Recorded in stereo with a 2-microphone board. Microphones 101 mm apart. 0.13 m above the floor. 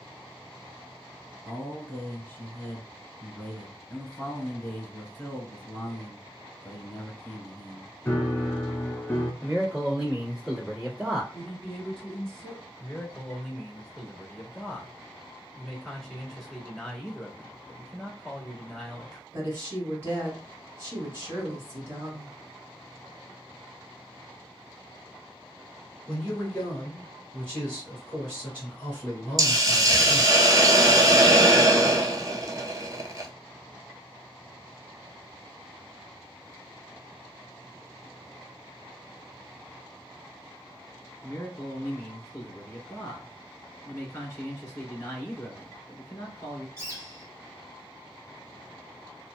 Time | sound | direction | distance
1.4 | a man speaking | 20° left (ahead or behind) | 1.1 m
8.1 | a piano | 20° left (ahead or behind) | 0.8 m
9.4 | a man speaking | 5° right (ahead or behind) | 1.6 m
11.3 | a woman speaking | 5° left (ahead or behind) | 1.8 m
12.8 | a man speaking | centre (ahead or behind) | 1.2 m
19.3 | a woman speaking | 25° right (ahead or behind) | 1.7 m
26.1 | a man speaking | 10° left (ahead or behind) | 1.5 m
29.4 | a hiss | 40° right (ahead or behind) | 0.5 m
41.2 | a man speaking | 30° left (ahead or behind) | 1.9 m
46.8 | a bird | 30° right (ahead or behind) | 1.0 m